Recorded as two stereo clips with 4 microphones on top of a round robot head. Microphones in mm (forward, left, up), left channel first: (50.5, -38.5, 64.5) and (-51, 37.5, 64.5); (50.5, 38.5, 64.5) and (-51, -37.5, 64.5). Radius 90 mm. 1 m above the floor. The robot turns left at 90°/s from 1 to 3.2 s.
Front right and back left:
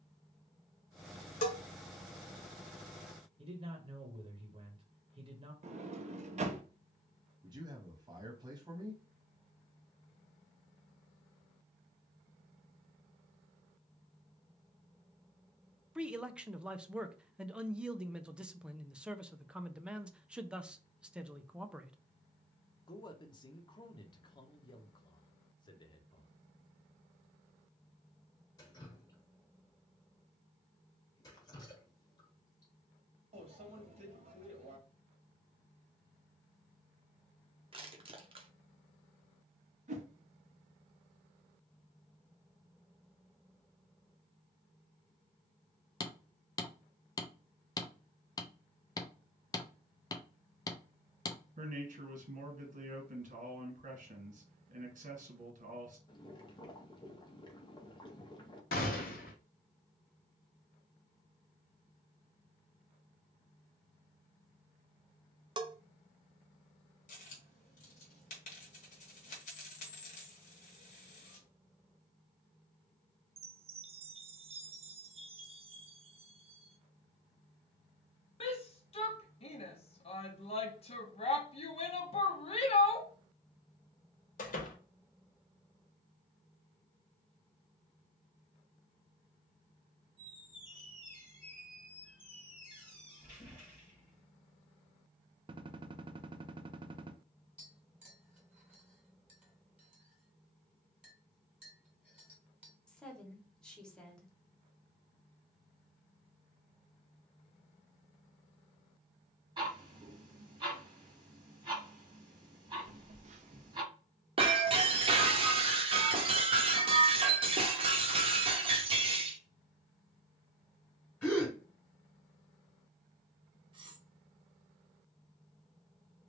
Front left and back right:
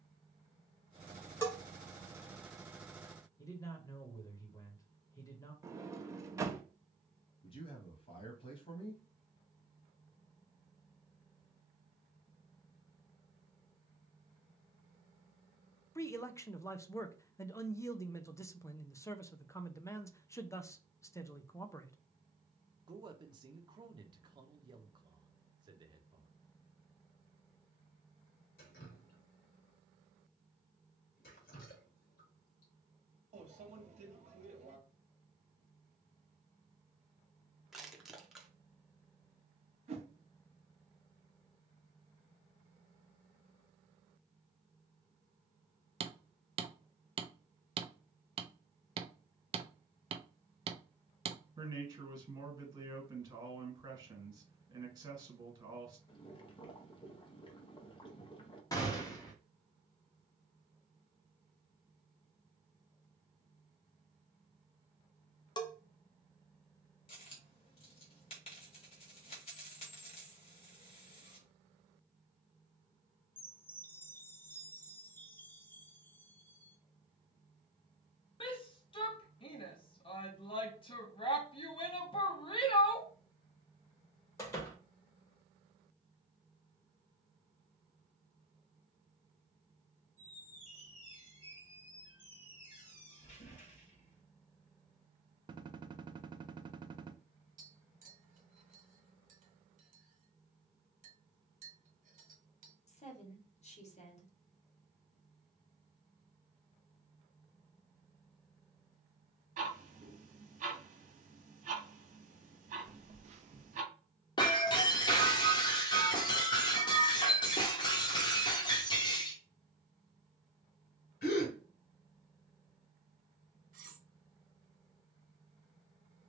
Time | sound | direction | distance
1.4 | a bell | 35° right | 1.5 m
3.4 | a man speaking | 100° left | 0.9 m
5.6 | a sliding door | 150° left | 0.7 m
7.4 | a man speaking | 80° left | 1.0 m
15.9 | a man speaking | 70° left | 0.6 m
22.9 | a man speaking | 90° right | 0.8 m
28.6 | dripping | 25° left | 1.1 m
33.3 | a microwave | straight behind | 1.4 m
37.7 | crushing | 130° left | 0.9 m
39.9 | a whoosh | 175° left | 0.9 m
46.0 | hammering | 100° right | 0.5 m
51.6 | a man speaking | 155° left | 1.8 m
56.1 | boiling | 5° left | 1.1 m
58.7 | a gunshot | 30° right | 0.8 m
65.6 | a bell | 90° left | 0.6 m
67.1 | a dropped coin | 10° right | 1.1 m
73.4 | a chime | 110° left | 0.6 m
78.4 | a shout | 5° right | 1.1 m
84.4 | a door slam | 30° right | 1.2 m
90.2 | a squeak | 65° left | 1.1 m
95.5 | a gunshot | 175° left | 0.5 m
97.6 | tapping | 135° right | 1.8 m
102.9 | a woman speaking | 45° left | 1.4 m
109.6 | ticking | 160° right | 1.5 m
112.8 | a phone buzzing | 175° left | 0.7 m
114.4 | breaking glass | 95° left | 0.7 m
121.2 | a gasp | 40° left | 1.5 m
123.7 | cutlery clinking | 165° right | 0.5 m